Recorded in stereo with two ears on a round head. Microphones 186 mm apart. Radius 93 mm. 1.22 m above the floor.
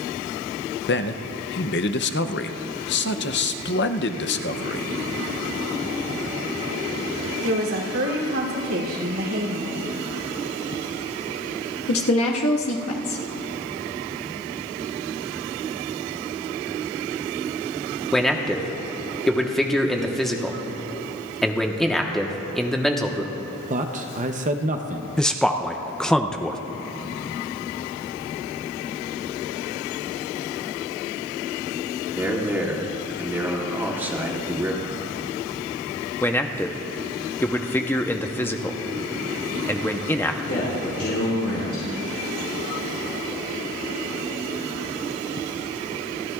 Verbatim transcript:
Then he made a discovery. Such a splendid discovery. There was a hurried consultation in the hay. It's the natural sequence. When active, it would figure in the physical, and when inactive, in the mental group. But I said nothing. His spotlight clung to us. They're there, and they're on the off side of the river. When active, it would figure in the physical, and when inactive,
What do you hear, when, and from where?
0.9 s a man speaking: 55° left (ahead or behind), 0.6 m
7.4 s a woman speaking: 75° right (ahead or behind), 3 m
11.9 s a woman speaking: 75° left (ahead or behind), 1.5 m
18.1 s a man speaking: centre (ahead or behind), 1.1 m
23.7 s a man speaking: 35° right (ahead or behind), 0.7 m
25.2 s a man speaking: 5° left (ahead or behind), 0.5 m
32.1 s a man speaking: 10° right (ahead or behind), 2 m
36.2 s a man speaking: 10° left (ahead or behind), 0.7 m
40.5 s a man speaking: 75° left (ahead or behind), 5 m